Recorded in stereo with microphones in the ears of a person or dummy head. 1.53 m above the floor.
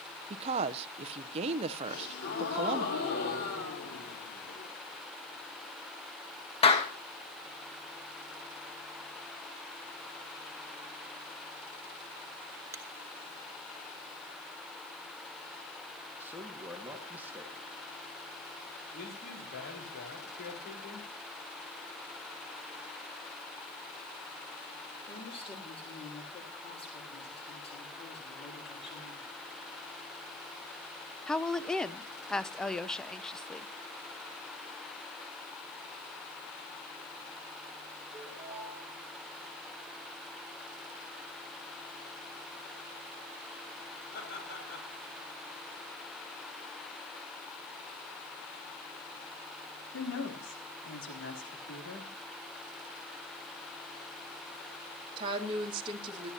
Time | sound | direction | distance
0.3 | a woman speaking | 35° right (ahead or behind) | 0.7 m
1.9 | a gasp | 55° left (ahead or behind) | 4 m
6.6 | a clap | 35° left (ahead or behind) | 1.9 m
12.7 | a finger snap | 10° right (ahead or behind) | 1.3 m
16.2 | a man speaking | 15° right (ahead or behind) | 1.8 m
18.9 | a man speaking | 60° left (ahead or behind) | 5 m
25.1 | a woman speaking | 35° left (ahead or behind) | 3.5 m
31.3 | a woman speaking | centre (ahead or behind) | 0.7 m
38.1 | a ringtone | 10° right (ahead or behind) | 6.5 m
44.1 | laughter | 60° left (ahead or behind) | 5.5 m
49.9 | a woman speaking | 80° left | 3.5 m
55.2 | a woman speaking | 30° right (ahead or behind) | 2.0 m